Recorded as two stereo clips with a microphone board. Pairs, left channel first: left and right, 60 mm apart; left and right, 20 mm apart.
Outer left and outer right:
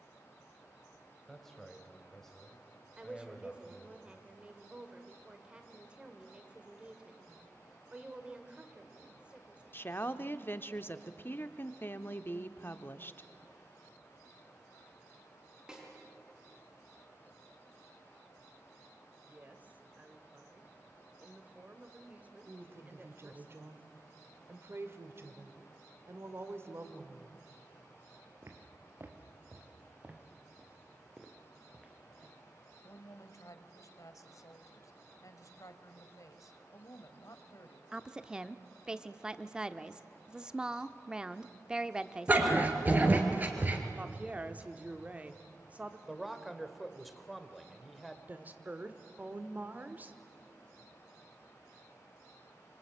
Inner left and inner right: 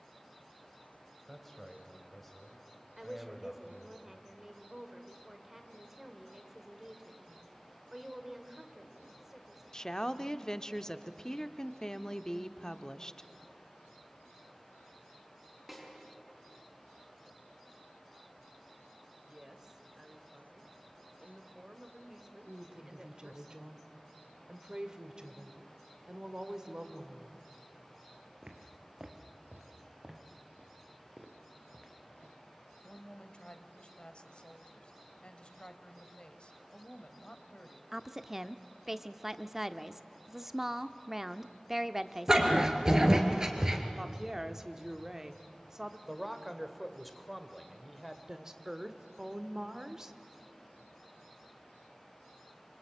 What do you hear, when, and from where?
1.3 s a man speaking: 5° left (ahead or behind), 2 m
3.0 s a woman speaking: 20° right (ahead or behind), 2 m
9.7 s a woman speaking: 35° left (ahead or behind), 0.9 m
15.7 s a snare drum: 10° right (ahead or behind), 5.5 m
19.2 s a woman speaking: 30° right (ahead or behind), 2 m
22.5 s a woman speaking: 45° right (ahead or behind), 1.9 m
28.4 s footsteps: 50° right (ahead or behind), 2.5 m; by 32.3 s centre (ahead or behind), 3.5 m
32.8 s a woman speaking: 65° left (ahead or behind), 2.0 m
37.9 s a woman speaking: 15° right (ahead or behind), 0.8 m
42.3 s a dog barking: 30° right (ahead or behind), 2.5 m
43.9 s a woman speaking: 25° right (ahead or behind), 1.2 m
46.1 s a man speaking: centre (ahead or behind), 1.9 m
48.3 s a woman speaking: 30° right (ahead or behind), 1.4 m